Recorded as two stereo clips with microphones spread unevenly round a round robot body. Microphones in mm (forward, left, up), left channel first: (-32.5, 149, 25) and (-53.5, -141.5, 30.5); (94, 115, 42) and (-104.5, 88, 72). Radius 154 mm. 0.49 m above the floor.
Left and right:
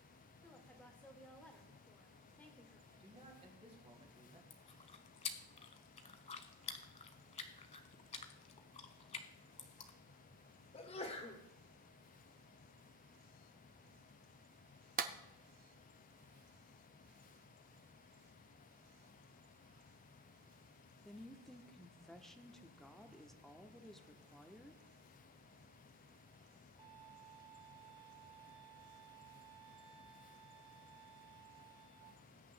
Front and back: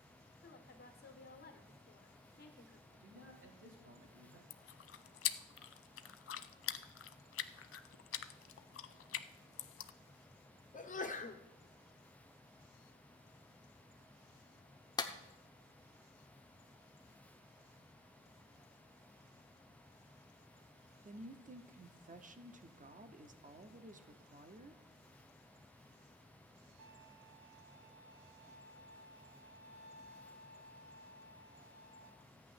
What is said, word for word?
Philip had brought Sylvia a letter before, thanking her. Do not at this moment remember. Then you think confession to God is all that is required?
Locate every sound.
0.4 s a woman speaking: straight ahead, 1.6 m
2.9 s a man speaking: 165° right, 3 m
4.5 s chewing: 15° left, 0.6 m
10.7 s a sneeze: 25° left, 1.7 m
15.0 s a clap: 45° right, 0.7 m
21.1 s a woman speaking: 170° left, 1.0 m
26.8 s a violin: 170° right, 3 m